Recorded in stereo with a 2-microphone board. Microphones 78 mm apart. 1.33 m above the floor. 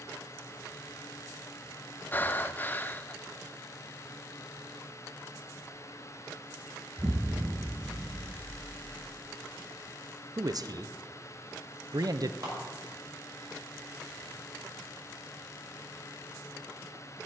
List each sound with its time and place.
2.1 s breathing: 25° left (ahead or behind), 0.6 m
7.0 s an explosion: 30° right (ahead or behind), 0.5 m
10.4 s a man speaking: 55° right (ahead or behind), 0.6 m
12.4 s a clap: 50° right (ahead or behind), 6.5 m